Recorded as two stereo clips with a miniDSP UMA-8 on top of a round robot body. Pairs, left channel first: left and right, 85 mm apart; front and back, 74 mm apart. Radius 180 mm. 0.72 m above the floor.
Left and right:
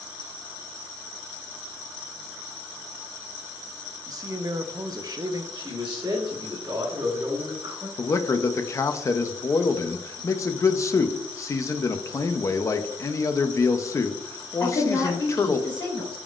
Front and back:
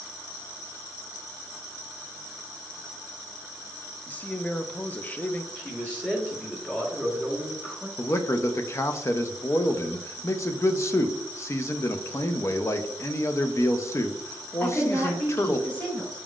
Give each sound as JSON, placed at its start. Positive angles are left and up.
{"t": 4.1, "sound": "a man speaking", "azimuth_deg": -65, "distance_m": 0.5}
{"t": 5.5, "sound": "a man speaking", "azimuth_deg": -70, "distance_m": 1.5}
{"t": 8.0, "sound": "a man speaking", "azimuth_deg": 40, "distance_m": 0.6}
{"t": 14.6, "sound": "a woman speaking", "azimuth_deg": 60, "distance_m": 2.0}